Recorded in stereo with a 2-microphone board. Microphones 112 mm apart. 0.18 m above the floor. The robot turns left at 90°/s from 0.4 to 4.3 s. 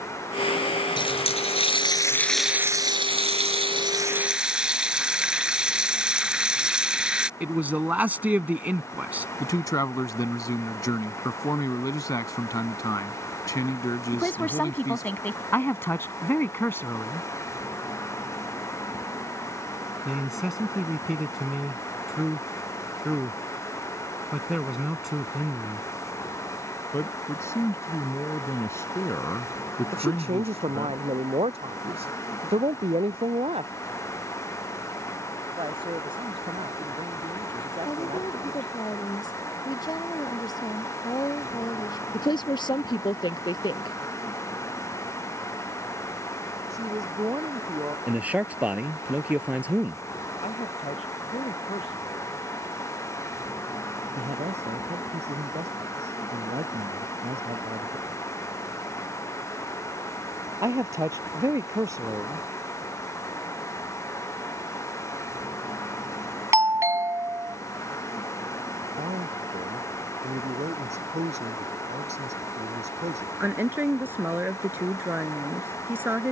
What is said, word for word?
It was the last day of the inquest. The two travelers then resumed their journey, performing religious acts from time to time, chanting dirges. A place where some people think they... I have touched very cursorily. They incessantly repeated to me, truth, truth. But there was no truth in them. But it seems to be more than a scare. If she changes her mind many more times, there won't be anything left. Right, so the sun's come out through the game of the ages. Exactly. As a Peter Paladins, we generally understand all violations. The place where some people think they think. She was born in Fior. In the shark's body, Pinocchio finds whom? I have touched very cursorily. He has also cut pieces in breastplates, in like manner as have all the... I have touched very cursorily. On entering the smaller of the two drawing rooms, he saw his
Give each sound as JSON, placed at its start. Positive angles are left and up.
{"t": 1.0, "sound": "a running tap", "azimuth_deg": 130}
{"t": 7.4, "sound": "a man speaking", "side_deg": -15}
{"t": 9.4, "sound": "a man speaking", "side_deg": 30}
{"t": 14.1, "sound": "a woman speaking", "side_deg": 15}
{"t": 15.5, "sound": "a man speaking", "side_deg": 20}
{"t": 20.1, "sound": "a man speaking", "side_deg": 0}
{"t": 26.9, "sound": "a man speaking", "side_deg": 25}
{"t": 29.9, "sound": "a woman speaking", "side_deg": -60}
{"t": 35.6, "sound": "a man speaking", "side_deg": -45}
{"t": 37.9, "sound": "a woman speaking", "side_deg": 35}
{"t": 42.1, "sound": "a woman speaking", "side_deg": 40}
{"t": 46.7, "sound": "a woman speaking", "side_deg": -30}
{"t": 48.1, "sound": "a man speaking", "side_deg": -15}
{"t": 50.4, "sound": "a man speaking", "side_deg": 65}
{"t": 54.1, "sound": "a man speaking", "side_deg": -70}
{"t": 60.6, "sound": "a man speaking", "side_deg": -25}
{"t": 66.5, "sound": "a doorbell", "side_deg": -25}
{"t": 69.0, "sound": "a man speaking", "side_deg": -80}
{"t": 73.4, "sound": "a woman speaking", "side_deg": -20}